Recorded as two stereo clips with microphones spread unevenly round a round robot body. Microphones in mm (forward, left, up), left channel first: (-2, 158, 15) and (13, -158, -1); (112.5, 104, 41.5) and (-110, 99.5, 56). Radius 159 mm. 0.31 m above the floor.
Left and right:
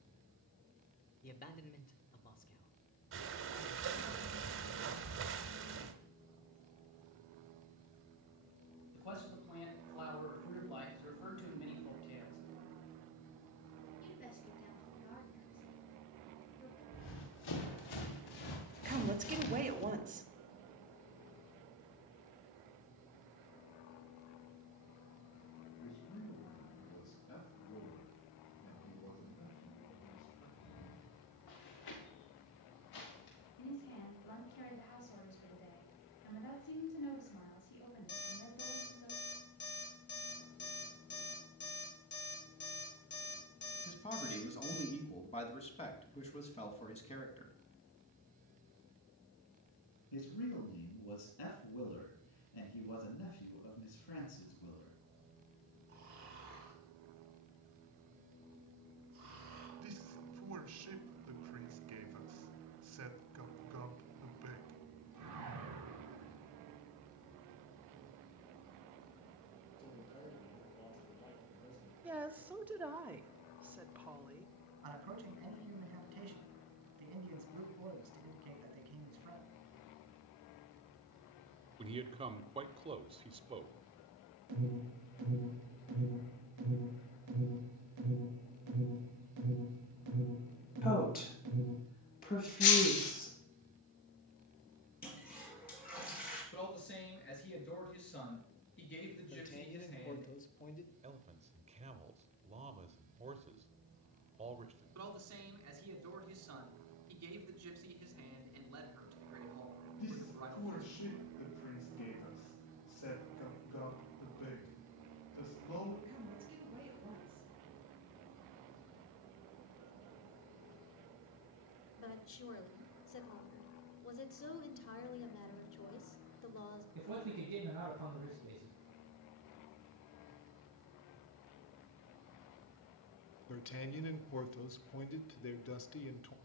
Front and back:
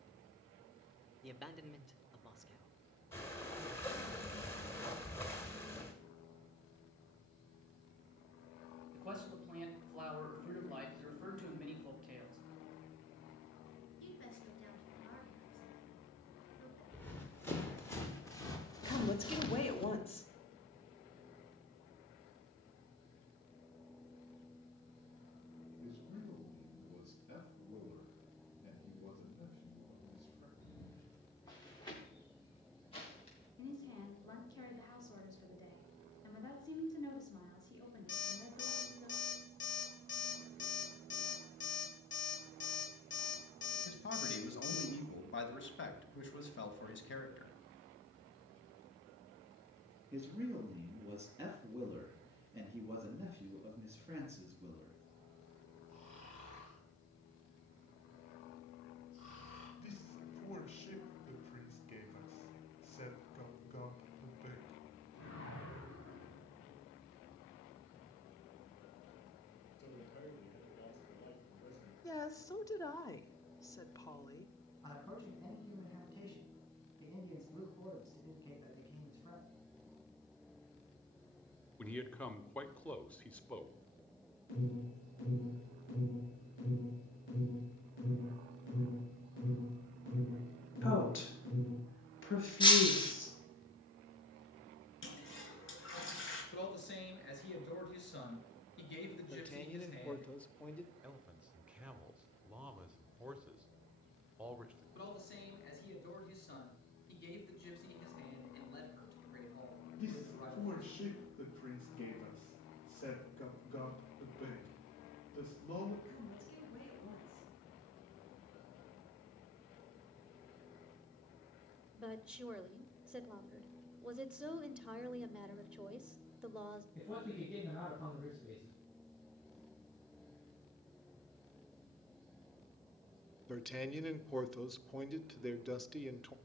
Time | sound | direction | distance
1.2 | a man speaking | 85° left | 1.1 m
3.1 | breathing | 70° right | 1.4 m
8.9 | a man speaking | 95° left | 6.5 m
14.0 | a woman speaking | 30° left | 4.5 m
16.9 | running footsteps | 85° left | 4 m
18.9 | a woman speaking | 40° right | 1.4 m
25.8 | a man speaking | 45° left | 6.5 m
30.6 | footsteps | 80° left | 7.5 m
33.6 | a woman speaking | 75° left | 4.5 m
38.1 | an alarm clock | 35° left | 4 m
43.9 | a man speaking | 20° left | 2.5 m
50.1 | a man speaking | 105° left | 6.5 m
55.9 | snoring | 25° right | 8 m
59.8 | a man speaking | 60° right | 1.6 m
65.1 | a whoosh | 50° right | 3 m
69.8 | a man speaking | 20° left | 2.5 m
72.0 | a woman speaking | 20° right | 0.9 m
74.8 | a man speaking | 75° right | 3.5 m
81.8 | a man speaking | 65° right | 0.9 m
84.5 | an alarm | 55° right | 6 m
90.8 | a woman speaking | 30° left | 5 m
92.6 | breaking glass | 70° left | 2.5 m
95.0 | a toilet flushing | 30° left | 4 m
96.5 | a man speaking | 35° left | 4.5 m
99.3 | a man speaking | 70° left | 0.9 m
101.0 | a man speaking | 95° right | 1.1 m
105.0 | a man speaking | 45° right | 2.5 m
110.0 | a man speaking | 65° left | 8 m
116.0 | a woman speaking | 15° right | 6 m
121.9 | a woman speaking | 95° left | 1.3 m
127.0 | a man speaking | 80° right | 4 m
133.5 | a man speaking | 85° left | 1.0 m